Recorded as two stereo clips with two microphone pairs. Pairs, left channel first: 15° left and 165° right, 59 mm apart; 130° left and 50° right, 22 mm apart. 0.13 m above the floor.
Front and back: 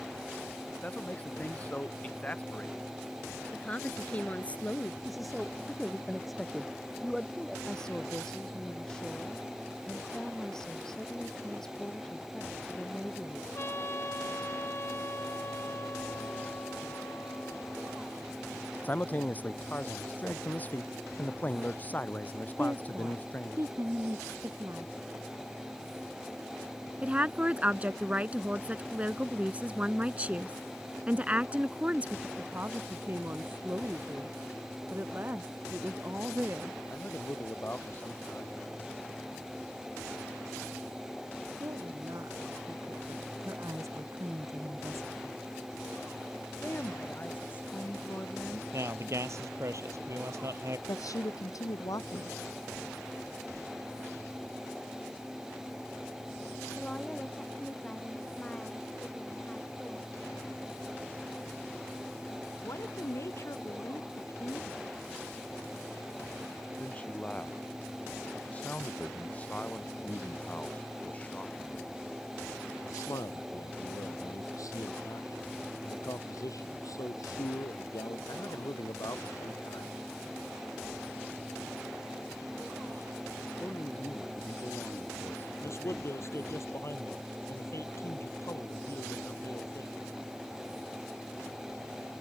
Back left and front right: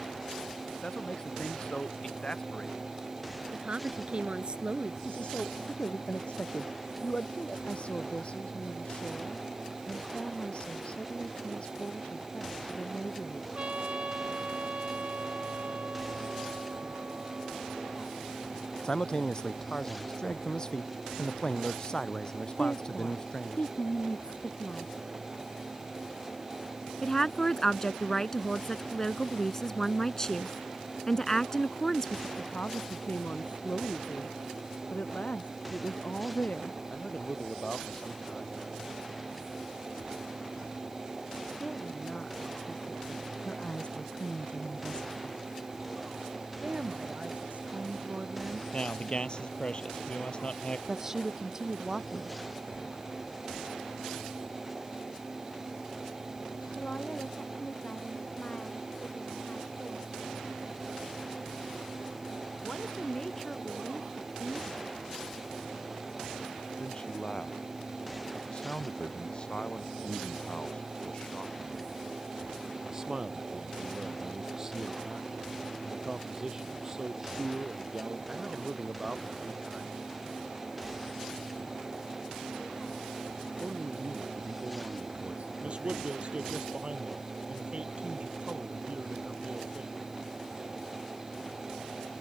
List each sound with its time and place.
0.8 s a man speaking: 80° left
3.5 s a woman speaking: 40° right
5.0 s a man speaking: 105° left
7.7 s a woman speaking: 95° left
13.6 s a trumpet: 30° right
18.8 s a man speaking: 75° left
22.6 s a woman speaking: 155° left
27.0 s a woman speaking: 170° left
32.4 s a woman speaking: 140° left
36.9 s a man speaking: 70° left
41.6 s a woman speaking: 175° left
43.4 s a woman speaking: 165° left
46.6 s a woman speaking: 40° right
48.7 s a man speaking: 170° left
50.9 s a woman speaking: 15° left
56.8 s a woman speaking: 90° left
62.6 s a woman speaking: 55° left
66.8 s a man speaking: 80° left
72.8 s a man speaking: 15° left
78.3 s a man speaking: 15° left
83.6 s a man speaking: 45° right
85.6 s a man speaking: 20° right